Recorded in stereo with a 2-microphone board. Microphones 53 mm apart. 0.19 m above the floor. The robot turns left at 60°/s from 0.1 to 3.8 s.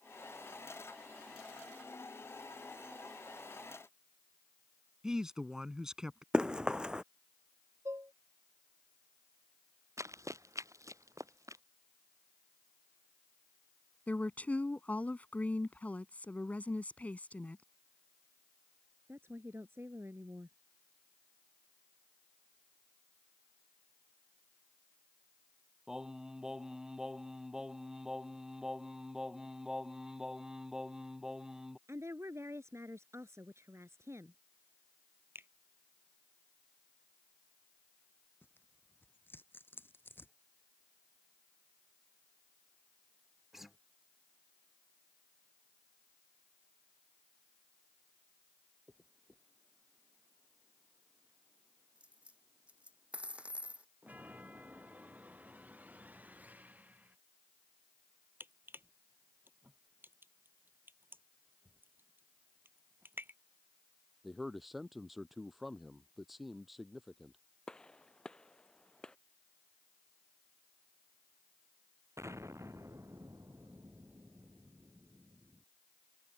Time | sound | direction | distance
5.0 | a man speaking | 15° right (ahead or behind) | ?
6.3 | running footsteps | 15° right (ahead or behind) | ?
7.8 | dishes clattering | 70° right (ahead or behind) | ?
10.0 | running footsteps | 75° right (ahead or behind) | ?
14.1 | a woman speaking | 30° left (ahead or behind) | ?
19.1 | a woman speaking | 50° right (ahead or behind) | ?
25.9 | singing | 10° right (ahead or behind) | ?
31.9 | a woman speaking | 60° right (ahead or behind) | ?
35.4 | a finger snap | 45° right (ahead or behind) | ?
38.4 | tearing paper | 45° left (ahead or behind) | ?
43.5 | a guitar | centre (ahead or behind) | ?
48.9 | a dropped coin | 25° right (ahead or behind) | ?
54.0 | a chime | 30° right (ahead or behind) | ?
58.4 | crushing | 40° right (ahead or behind) | ?
64.2 | a man speaking | centre (ahead or behind) | ?
67.7 | a gunshot | 15° left (ahead or behind) | ?
72.2 | an explosion | 65° right (ahead or behind) | ?